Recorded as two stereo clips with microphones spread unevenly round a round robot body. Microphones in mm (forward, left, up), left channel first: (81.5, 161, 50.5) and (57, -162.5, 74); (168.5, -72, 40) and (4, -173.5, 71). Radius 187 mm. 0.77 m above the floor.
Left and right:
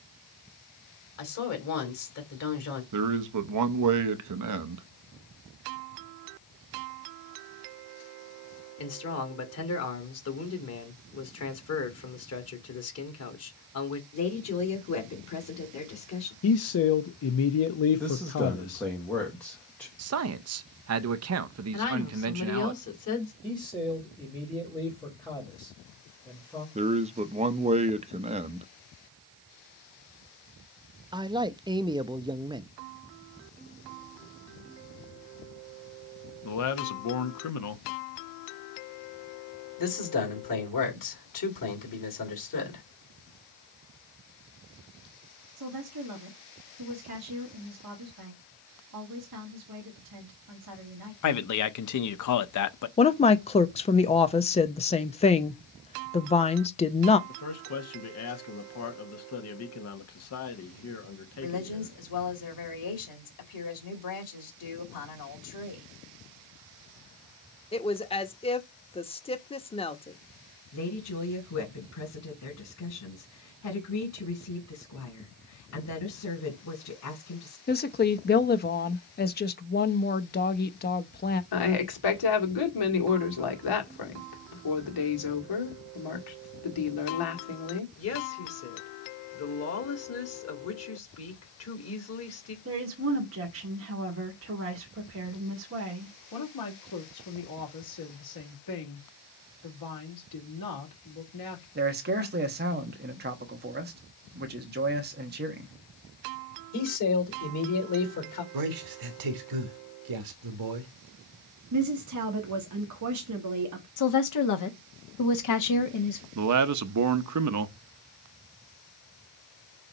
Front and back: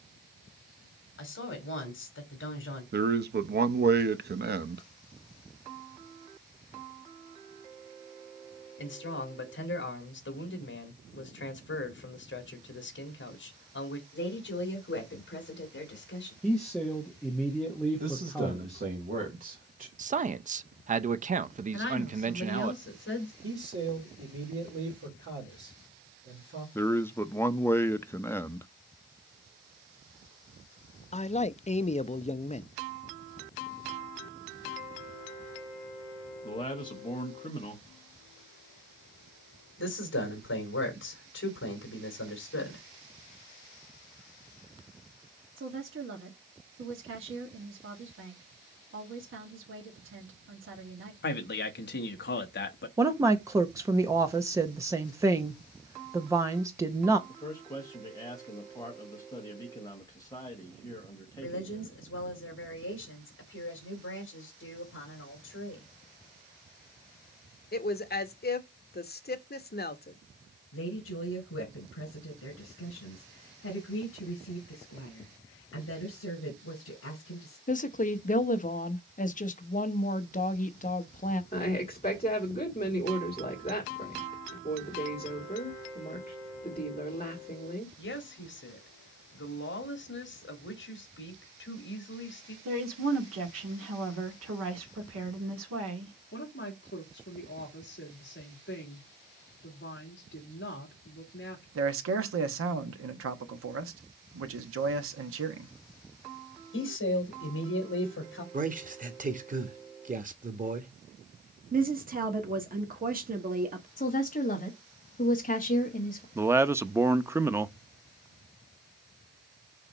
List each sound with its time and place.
1.2 s a woman speaking: 50° left, 3 m
2.9 s a man speaking: 110° right, 0.8 m
8.8 s a man speaking: 45° left, 2.0 m
14.1 s a woman speaking: 55° left, 2.5 m
16.4 s a man speaking: 110° left, 0.6 m
18.0 s a man speaking: 165° left, 1.3 m
20.0 s a man speaking: 100° right, 0.6 m
21.7 s a woman speaking: 55° left, 3 m
23.4 s a man speaking: 170° left, 1.7 m
26.8 s a man speaking: 30° right, 0.7 m
31.1 s a man speaking: 15° right, 0.6 m
36.4 s a man speaking: 85° left, 1.2 m
39.8 s a man speaking: 60° left, 3 m
45.6 s a woman speaking: 135° right, 2 m
51.2 s a man speaking: 55° left, 0.9 m
53.0 s a woman speaking: 135° left, 0.5 m
57.3 s a man speaking: 90° left, 1.4 m
61.4 s a woman speaking: 65° left, 3.5 m
67.7 s a woman speaking: 15° left, 1.1 m
70.7 s a woman speaking: 45° left, 3.5 m
77.7 s a woman speaking: 35° left, 0.9 m
81.5 s a woman speaking: 100° left, 1.9 m
88.0 s a woman speaking: 45° left, 2 m
92.7 s a woman speaking: 150° right, 1.7 m
96.3 s a woman speaking: 75° left, 3 m
101.8 s a man speaking: 160° right, 0.9 m
106.7 s a man speaking: 55° left, 3 m
108.5 s a man speaking: 95° right, 1.5 m
111.7 s a woman speaking: 105° right, 1.4 m
114.0 s a woman speaking: 75° left, 1.2 m
116.3 s a man speaking: 65° right, 0.8 m